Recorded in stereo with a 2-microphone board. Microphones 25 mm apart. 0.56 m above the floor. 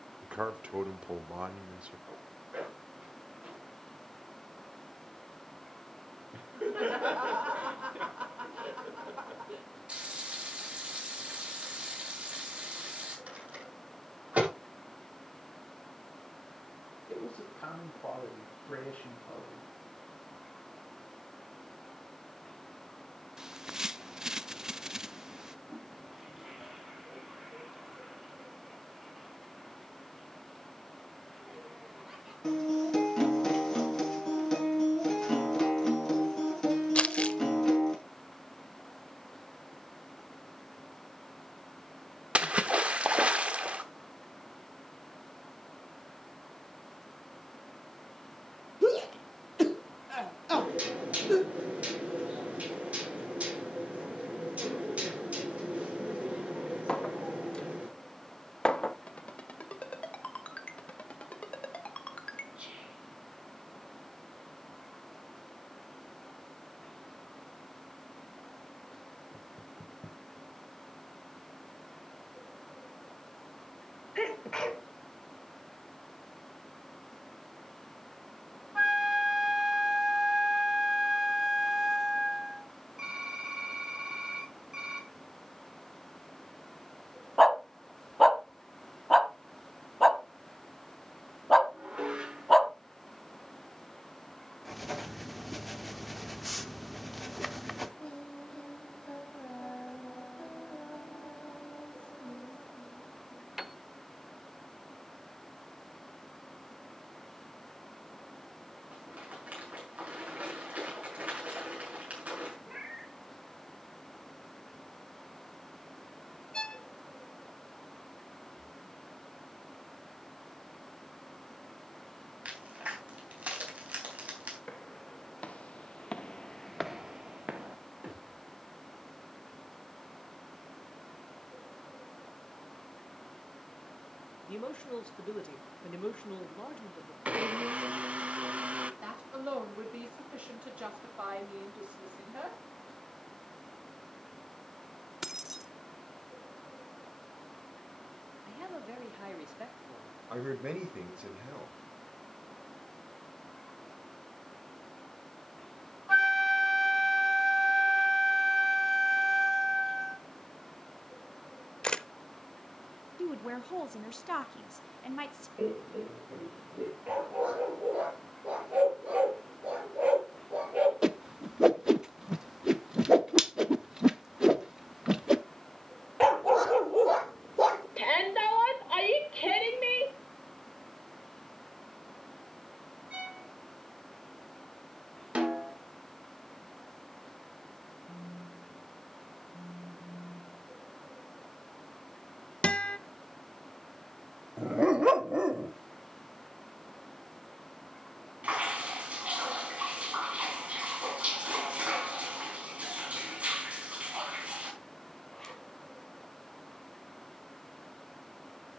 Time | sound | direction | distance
0.2 | a man speaking | 50° right (ahead or behind) | 1.1 m
2.1 | a zipper | 85° right | 6.5 m
6.3 | laughter | 65° right (ahead or behind) | 1.6 m
9.9 | frying | 55° right (ahead or behind) | 6 m
13.3 | a rattle | 85° right | 7 m
17.1 | a man speaking | 60° left (ahead or behind) | 3.5 m
23.4 | a bird | 20° right (ahead or behind) | 0.6 m
25.7 | a toilet flushing | 20° right (ahead or behind) | 3.5 m
32.4 | a guitar | 15° left (ahead or behind) | 5.5 m
37.0 | crumpling | 55° left (ahead or behind) | 0.8 m
42.4 | a splash | 55° right (ahead or behind) | 1.2 m
48.8 | a shout | 5° left (ahead or behind) | 1.1 m
50.5 | knocking | 70° right (ahead or behind) | 7 m
56.9 | a clink | 40° left (ahead or behind) | 0.5 m
59.1 | a ringtone | 65° left (ahead or behind) | 1.7 m
62.6 | whispering | 55° right (ahead or behind) | 6 m
69.3 | knocking | 20° left (ahead or behind) | 1.8 m
74.2 | a sneeze | 25° left (ahead or behind) | 2.5 m
78.8 | a flute | 15° right (ahead or behind) | 1.2 m
83.0 | typing on a keyboard | 35° right (ahead or behind) | 5 m
87.4 | a dog barking | 5° left (ahead or behind) | 1.0 m
91.7 | dishes clattering | 35° right (ahead or behind) | 1.1 m
94.7 | writing | centre (ahead or behind) | 0.8 m
98.0 | singing | 55° left (ahead or behind) | 2 m
103.6 | a piano | 10° right (ahead or behind) | 0.6 m
108.9 | a rattle | 85° right | 6.5 m
112.7 | a cat meowing | 25° right (ahead or behind) | 2.5 m
116.5 | a violin | 35° left (ahead or behind) | 0.6 m
118.5 | a splash | 65° right (ahead or behind) | 5.5 m
122.5 | a crack | 75° right (ahead or behind) | 4 m
124.7 | footsteps | 70° left (ahead or behind) | 2 m
128.0 | a thud | 85° right | 7.5 m
134.5 | a man speaking | 45° left (ahead or behind) | 1.4 m
137.2 | a blender | 65° right (ahead or behind) | 0.8 m
139.0 | a woman speaking | 60° right (ahead or behind) | 3.5 m
145.2 | keys jangling | 10° right (ahead or behind) | 0.7 m
148.4 | a man speaking | 30° right (ahead or behind) | 1.4 m
150.3 | a man speaking | 45° right (ahead or behind) | 2.5 m
156.1 | a flute | centre (ahead or behind) | 0.6 m
161.8 | a camera shutter | 35° left (ahead or behind) | 0.5 m
163.2 | a woman speaking | 15° left (ahead or behind) | 0.8 m
165.6 | laughter | 70° right (ahead or behind) | 3.5 m
167.1 | a dog barking | 90° right | 5 m
171.0 | a whoosh | 25° right (ahead or behind) | 0.5 m
176.2 | a dog barking | 5° left (ahead or behind) | 0.6 m
178.0 | a shout | 50° left (ahead or behind) | 2 m
183.1 | a violin | 60° right (ahead or behind) | 5.5 m
185.3 | a snare drum | 55° right (ahead or behind) | 3 m
188.1 | a phone buzzing | 70° left (ahead or behind) | 1.0 m
192.6 | a guitar | 45° left (ahead or behind) | 0.6 m
194.6 | a dog barking | 40° right (ahead or behind) | 0.7 m
198.4 | dripping | 65° right (ahead or behind) | 3.5 m
205.3 | a zipper | 20° left (ahead or behind) | 3 m